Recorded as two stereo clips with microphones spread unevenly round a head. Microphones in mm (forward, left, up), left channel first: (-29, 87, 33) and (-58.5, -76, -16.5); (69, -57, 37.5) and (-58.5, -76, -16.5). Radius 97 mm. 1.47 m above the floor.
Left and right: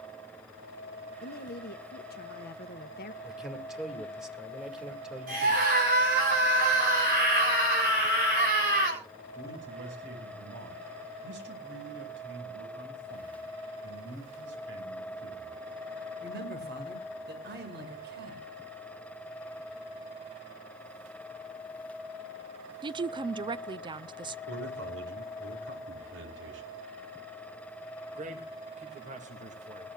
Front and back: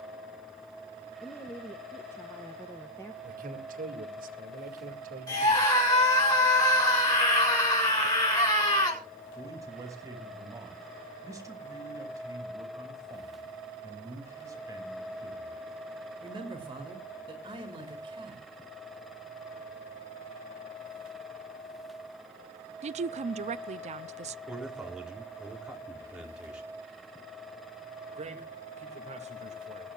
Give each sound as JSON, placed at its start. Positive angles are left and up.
{"t": 1.2, "sound": "a woman speaking", "azimuth_deg": 75, "distance_m": 0.7}
{"t": 3.2, "sound": "a man speaking", "azimuth_deg": 175, "distance_m": 2.0}
{"t": 5.3, "sound": "a scream", "azimuth_deg": -50, "distance_m": 7.5}
{"t": 9.3, "sound": "a man speaking", "azimuth_deg": -105, "distance_m": 6.0}
{"t": 16.2, "sound": "a man speaking", "azimuth_deg": -120, "distance_m": 7.5}
{"t": 22.8, "sound": "a woman speaking", "azimuth_deg": -155, "distance_m": 0.6}
{"t": 24.5, "sound": "a man speaking", "azimuth_deg": -85, "distance_m": 4.0}
{"t": 28.1, "sound": "a man speaking", "azimuth_deg": -140, "distance_m": 2.5}